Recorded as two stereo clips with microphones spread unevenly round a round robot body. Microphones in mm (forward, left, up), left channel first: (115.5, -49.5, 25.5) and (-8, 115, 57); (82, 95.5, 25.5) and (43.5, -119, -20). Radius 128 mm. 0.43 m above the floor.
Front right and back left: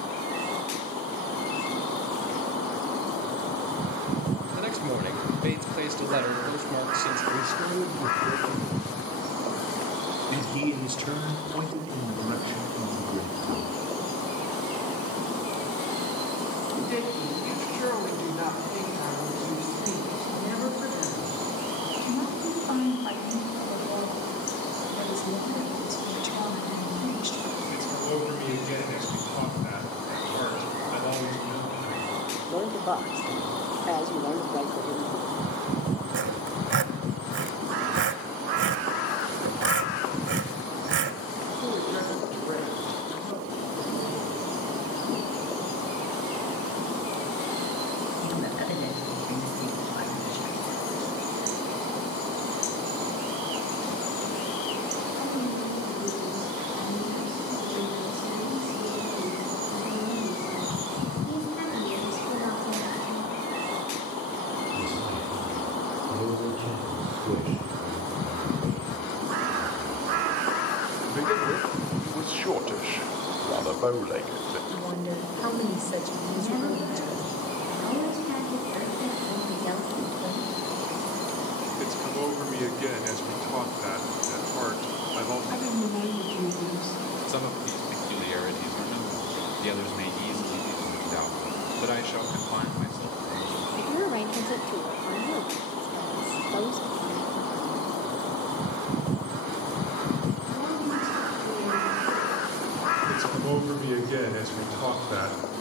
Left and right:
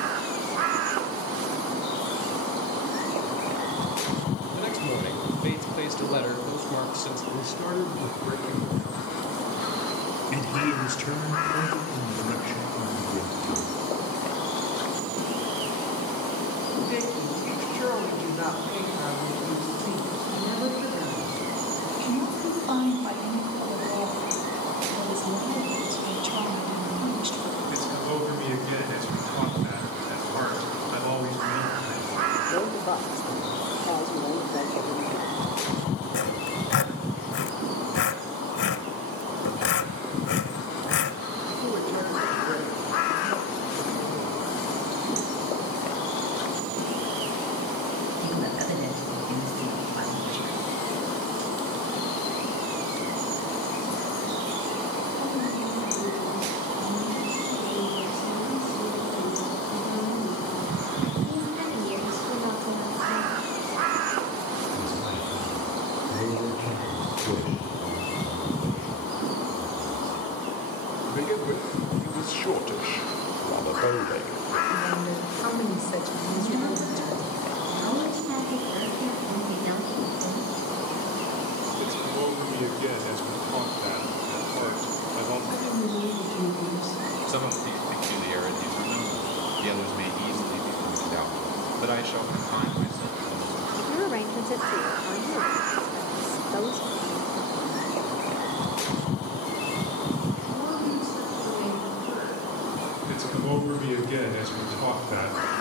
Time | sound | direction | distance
4.5 | a man speaking | 125° left | 0.9 m
7.3 | a man speaking | 65° left | 0.9 m
10.3 | a man speaking | 80° left | 1.4 m
16.9 | a woman speaking | 20° right | 3 m
20.2 | a woman speaking | 35° right | 5.5 m
21.9 | a woman speaking | 40° right | 3 m
27.7 | a man speaking | 100° right | 2.5 m
32.5 | a man speaking | 15° left | 0.8 m
36.1 | sawing | 110° left | 0.6 m
41.5 | a man speaking | 70° right | 4 m
48.2 | a man speaking | 90° right | 2.5 m
55.2 | a woman speaking | 165° right | 3.5 m
61.2 | a woman speaking | 50° right | 1.9 m
64.8 | a man speaking | 165° right | 1.4 m
71.1 | a man speaking | 35° left | 1.0 m
74.7 | a woman speaking | straight ahead | 1.6 m
76.2 | a woman speaking | 135° right | 5.5 m
79.2 | a woman speaking | 125° right | 2 m
81.8 | a man speaking | 135° right | 1.0 m
85.5 | a woman speaking | 20° left | 1.5 m
87.3 | a man speaking | 75° right | 1.6 m
93.8 | a woman speaking | 10° right | 0.9 m
100.5 | a woman speaking | 140° right | 6.5 m
103.1 | a man speaking | 155° right | 2 m